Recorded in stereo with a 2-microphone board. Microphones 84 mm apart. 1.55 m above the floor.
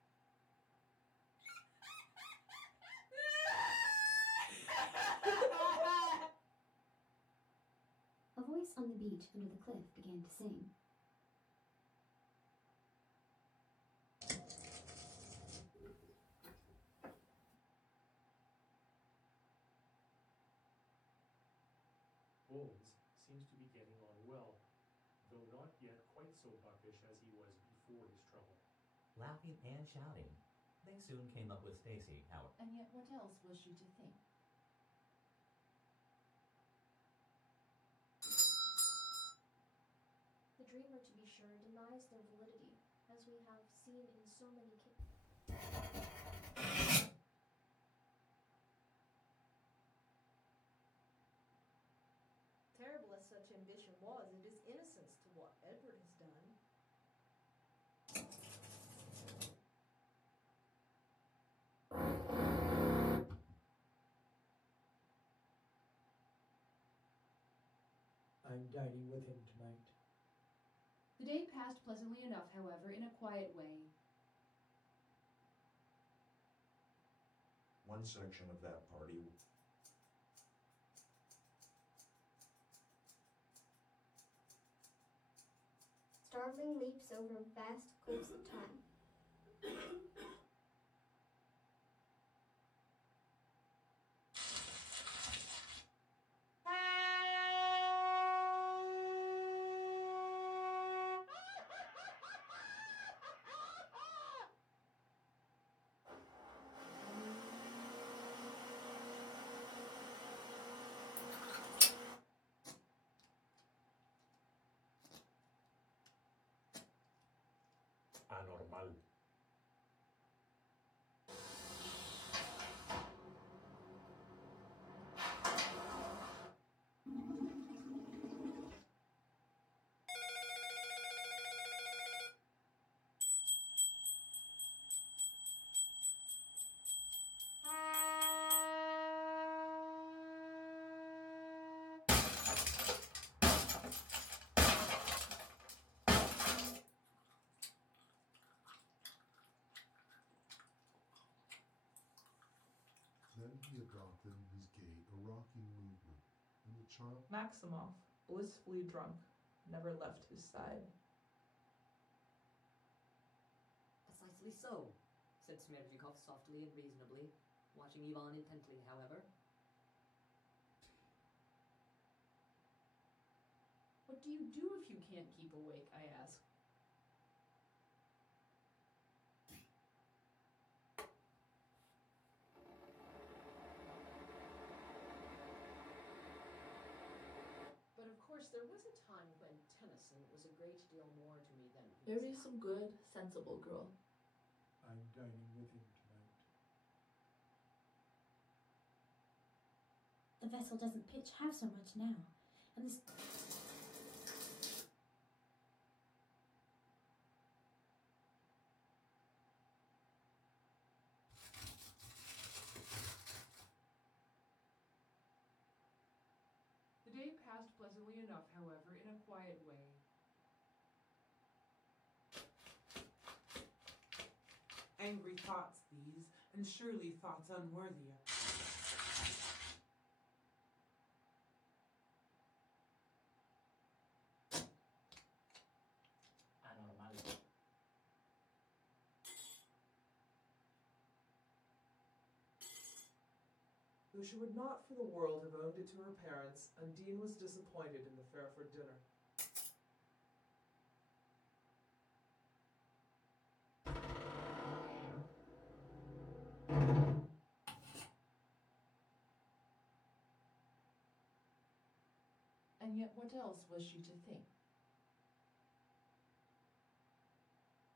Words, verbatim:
A voice on the beach under the cliff began to sing. Bones seems to be getting on well, though not yet quite so buckish as he was before his trouble. Laughing and shouting, they soon came up with Stacy, however. And yet what else was she to think? The dreamer, to be sure, denies their validity, as we have seen in so many cases. Terrible as such ambition was, it is innocence to what Edward has done. I'm dining with him tonight. The day passed pleasantly enough, however, in a quiet way. One section of that party Starveling leaps over vast cliffs of time. Anormal. Then he adopted in his gait a rocking movement, and the child Maximoff, blissfully drunk, never left his side. Precisely so, said Smerdyakov softly and reasonably, watching Ivan intently, however. What do you do if you can't keep awake, I ask. But of course, there was a time when Tennyson was a great deal more to me than... Marry some good, sensible girl. I'm dining with him tonight. The vessel doesn't pitch half so much now, and this... The day passed pleasantly enough, however, in a quiet way. Angry thoughts these, and surely thoughts unworthy. Anormal. Though she would not for the world have owned it to her parents, Undine was disappointed in the Fairford dinner. And yet what else was she to think?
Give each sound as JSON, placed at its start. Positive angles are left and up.
{"t": 1.4, "sound": "a squeak", "side_deg": -25, "distance_m": 1.0}
{"t": 3.1, "sound": "crying", "side_deg": 20, "distance_m": 1.6}
{"t": 5.2, "sound": "a giggle", "side_deg": -50, "distance_m": 0.6}
{"t": 8.4, "sound": "a woman speaking", "side_deg": -10, "distance_m": 1.1}
{"t": 14.2, "sound": "a bird", "side_deg": -30, "distance_m": 0.7}
{"t": 15.7, "sound": "footsteps", "side_deg": 5, "distance_m": 1.6}
{"t": 22.5, "sound": "a man speaking", "side_deg": -5, "distance_m": 1.6}
{"t": 29.2, "sound": "a man speaking", "side_deg": -30, "distance_m": 0.7}
{"t": 32.6, "sound": "a woman speaking", "side_deg": 0, "distance_m": 1.0}
{"t": 38.2, "sound": "a doorbell", "side_deg": 40, "distance_m": 0.9}
{"t": 40.6, "sound": "a woman speaking", "side_deg": 10, "distance_m": 1.1}
{"t": 45.0, "sound": "writing", "side_deg": 20, "distance_m": 1.6}
{"t": 46.6, "sound": "cutlery clinking", "side_deg": -5, "distance_m": 1.2}
{"t": 52.7, "sound": "a woman speaking", "side_deg": -35, "distance_m": 0.8}
{"t": 58.1, "sound": "a bird", "side_deg": -25, "distance_m": 1.3}
{"t": 61.9, "sound": "a drill", "side_deg": -60, "distance_m": 0.6}
{"t": 63.3, "sound": "a cupboard door", "side_deg": 20, "distance_m": 1.4}
{"t": 68.4, "sound": "a man speaking", "side_deg": 70, "distance_m": 1.0}
{"t": 71.2, "sound": "a woman speaking", "side_deg": 50, "distance_m": 0.9}
{"t": 77.8, "sound": "a man speaking", "side_deg": -35, "distance_m": 1.3}
{"t": 79.4, "sound": "scissors", "side_deg": 10, "distance_m": 1.3}
{"t": 86.2, "sound": "a woman speaking", "side_deg": 15, "distance_m": 1.8}
{"t": 88.0, "sound": "a cough", "side_deg": -10, "distance_m": 1.4}
{"t": 94.3, "sound": "crumpling", "side_deg": -70, "distance_m": 0.6}
{"t": 96.7, "sound": "a trumpet", "side_deg": 25, "distance_m": 2.0}
{"t": 101.3, "sound": "laughter", "side_deg": -20, "distance_m": 1.4}
{"t": 106.0, "sound": "a blender", "side_deg": -55, "distance_m": 0.5}
{"t": 111.2, "sound": "chewing", "side_deg": -30, "distance_m": 0.9}
{"t": 112.6, "sound": "tape being pulled", "side_deg": 50, "distance_m": 0.5}
{"t": 118.3, "sound": "a man speaking", "side_deg": -25, "distance_m": 0.5}
{"t": 121.3, "sound": "a sliding door", "side_deg": -60, "distance_m": 0.9}
{"t": 127.1, "sound": "a splash", "side_deg": -15, "distance_m": 0.6}
{"t": 130.1, "sound": "a ringtone", "side_deg": 0, "distance_m": 0.5}
{"t": 133.2, "sound": "a bell", "side_deg": -40, "distance_m": 1.4}
{"t": 137.6, "sound": "a trumpet", "side_deg": 0, "distance_m": 1.1}
{"t": 142.1, "sound": "breaking glass", "side_deg": -15, "distance_m": 0.9}
{"t": 146.9, "sound": "chewing", "side_deg": 25, "distance_m": 0.8}
{"t": 153.3, "sound": "a man speaking", "side_deg": -45, "distance_m": 0.6}
{"t": 157.3, "sound": "a woman speaking", "side_deg": -55, "distance_m": 0.8}
{"t": 164.1, "sound": "a man speaking", "side_deg": 45, "distance_m": 0.7}
{"t": 170.8, "sound": "whispering", "side_deg": -40, "distance_m": 1.4}
{"t": 174.1, "sound": "a woman speaking", "side_deg": 10, "distance_m": 1.1}
{"t": 179.5, "sound": "a clunk", "side_deg": -20, "distance_m": 1.0}
{"t": 181.0, "sound": "boiling", "side_deg": -20, "distance_m": 0.8}
{"t": 188.0, "sound": "a woman speaking", "side_deg": 55, "distance_m": 1.2}
{"t": 192.1, "sound": "a woman speaking", "side_deg": 75, "distance_m": 1.1}
{"t": 194.8, "sound": "a man speaking", "side_deg": 20, "distance_m": 0.7}
{"t": 200.4, "sound": "a woman speaking", "side_deg": 75, "distance_m": 0.8}
{"t": 203.1, "sound": "dripping", "side_deg": -50, "distance_m": 1.0}
{"t": 211.3, "sound": "a crack", "side_deg": 5, "distance_m": 1.6}
{"t": 217.1, "sound": "a woman speaking", "side_deg": 15, "distance_m": 1.5}
{"t": 222.3, "sound": "crumpling", "side_deg": -10, "distance_m": 0.8}
{"t": 225.0, "sound": "a woman speaking", "side_deg": 25, "distance_m": 1.2}
{"t": 228.3, "sound": "crumpling", "side_deg": 10, "distance_m": 1.1}
{"t": 234.5, "sound": "tape being pulled", "side_deg": 10, "distance_m": 0.7}
{"t": 236.6, "sound": "a man speaking", "side_deg": -20, "distance_m": 1.3}
{"t": 239.2, "sound": "cutlery clinking", "side_deg": -20, "distance_m": 0.7}
{"t": 244.1, "sound": "a woman speaking", "side_deg": -40, "distance_m": 1.4}
{"t": 249.4, "sound": "a camera shutter", "side_deg": -30, "distance_m": 1.2}
{"t": 253.8, "sound": "a door slam", "side_deg": 15, "distance_m": 1.3}
{"t": 257.7, "sound": "ticking", "side_deg": 30, "distance_m": 1.1}
{"t": 262.8, "sound": "a woman speaking", "side_deg": 10, "distance_m": 1.3}